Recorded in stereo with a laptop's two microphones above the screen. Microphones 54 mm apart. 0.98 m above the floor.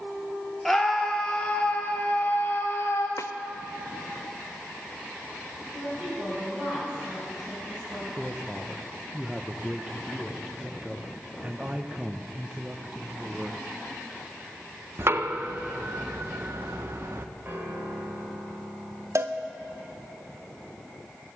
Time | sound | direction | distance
0.7 | a scream | 5° left (ahead or behind) | 2.0 m
3.2 | a snare drum | 65° left (ahead or behind) | 0.5 m
5.7 | a woman speaking | 20° right (ahead or behind) | 4.5 m
8.2 | a man speaking | 20° right (ahead or behind) | 0.6 m
15.0 | knocking | 45° right (ahead or behind) | 0.6 m
17.4 | a piano | 45° right (ahead or behind) | 3 m
19.1 | a cowbell | 60° right (ahead or behind) | 0.6 m